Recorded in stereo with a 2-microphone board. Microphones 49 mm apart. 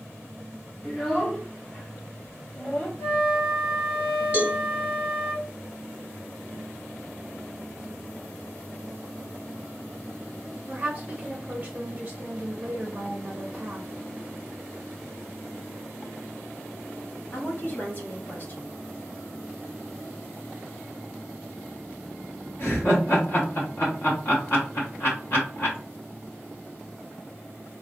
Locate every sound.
0.8 s a child speaking: 5° left (ahead or behind), 1.4 m; by 2.9 s 25° left (ahead or behind), 2.5 m
3.0 s a flute: 30° left (ahead or behind), 1.8 m
4.3 s a cowbell: 35° right (ahead or behind), 1.0 m
10.7 s a woman speaking: 20° right (ahead or behind), 0.8 m
17.3 s a woman speaking: 40° left (ahead or behind), 1.1 m
22.6 s laughter: 45° left (ahead or behind), 1.1 m